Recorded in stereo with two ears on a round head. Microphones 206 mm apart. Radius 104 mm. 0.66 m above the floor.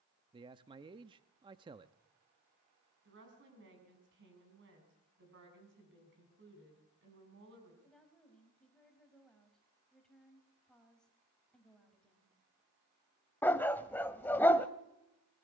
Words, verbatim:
They ask my age, I tell it. The rustling maggots came and went. The bargains had been concluded, and Romola re- Without moving, he heard her go out, return, pause, and go out again.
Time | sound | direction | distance
0.3 | a man speaking | 20° right (ahead or behind) | 0.6 m
3.0 | a woman speaking | 50° right (ahead or behind) | 6 m
7.8 | a woman speaking | 5° left (ahead or behind) | 3.5 m
13.4 | a dog barking | 10° left (ahead or behind) | 0.7 m